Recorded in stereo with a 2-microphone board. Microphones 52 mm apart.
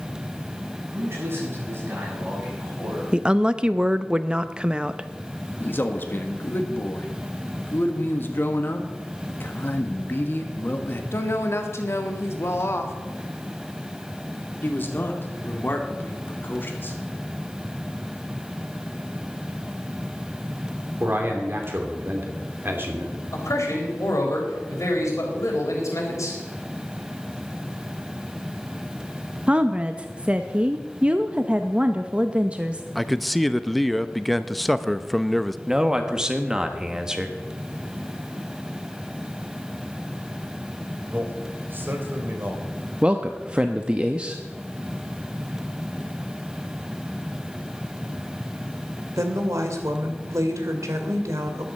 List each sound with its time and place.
0.9 s a man speaking: 50° right (ahead or behind), 7 m
3.1 s a woman speaking: 15° right (ahead or behind), 0.5 m
5.6 s a man speaking: 45° left (ahead or behind), 1.3 m
11.1 s a woman speaking: 55° left (ahead or behind), 1.8 m
14.6 s a man speaking: 45° left (ahead or behind), 2.5 m
21.0 s a man speaking: 45° right (ahead or behind), 3 m
23.3 s a man speaking: 80° left, 4 m
29.5 s a woman speaking: 20° right (ahead or behind), 0.7 m
33.0 s a man speaking: centre (ahead or behind), 0.5 m
35.7 s a man speaking: 15° right (ahead or behind), 1.3 m
41.1 s a man speaking: 40° right (ahead or behind), 3 m
43.0 s a woman speaking: 20° right (ahead or behind), 0.7 m
49.2 s a woman speaking: 80° right, 2.5 m